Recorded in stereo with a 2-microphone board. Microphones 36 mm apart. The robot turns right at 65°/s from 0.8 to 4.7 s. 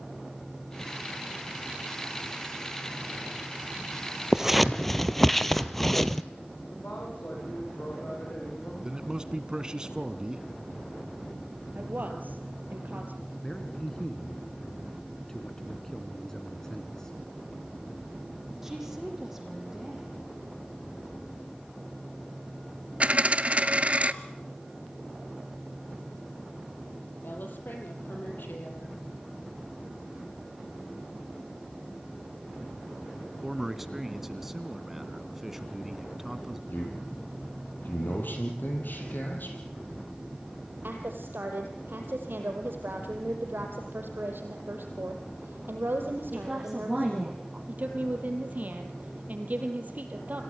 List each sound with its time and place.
4.3 s scissors: 15° right (ahead or behind), 0.8 m; by 6.2 s 10° left (ahead or behind), 0.8 m
6.7 s a woman speaking: 50° left (ahead or behind), 8.5 m
8.8 s a man speaking: 25° right (ahead or behind), 1.2 m
11.8 s a woman speaking: 50° right (ahead or behind), 3.5 m
13.4 s a man speaking: 15° left (ahead or behind), 1.7 m
18.6 s a woman speaking: 15° right (ahead or behind), 6.5 m
23.0 s a dropped coin: 35° right (ahead or behind), 0.8 m
27.2 s a woman speaking: 70° left (ahead or behind), 5 m
33.4 s a man speaking: 10° right (ahead or behind), 1.6 m
36.7 s a man speaking: 60° left (ahead or behind), 6 m
40.8 s a woman speaking: 75° right (ahead or behind), 5 m
46.3 s a woman speaking: 10° right (ahead or behind), 6 m
47.7 s a woman speaking: 50° right (ahead or behind), 4 m